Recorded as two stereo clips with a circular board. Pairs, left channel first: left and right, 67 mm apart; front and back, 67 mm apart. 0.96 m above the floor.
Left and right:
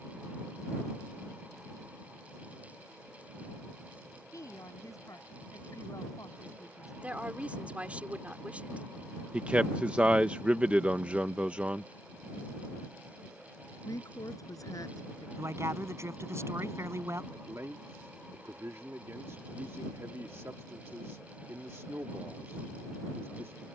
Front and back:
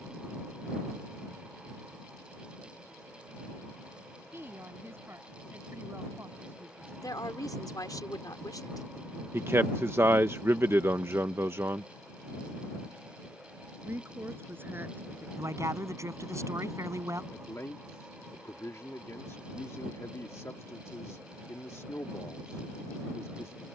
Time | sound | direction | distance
4.3 | a woman speaking | 130° left | ?
7.0 | a woman speaking | 20° right | ?
9.3 | a man speaking | 155° right | ?
13.8 | a woman speaking | 120° left | ?
15.4 | a man speaking | 140° right | ?
17.3 | a man speaking | 40° right | ?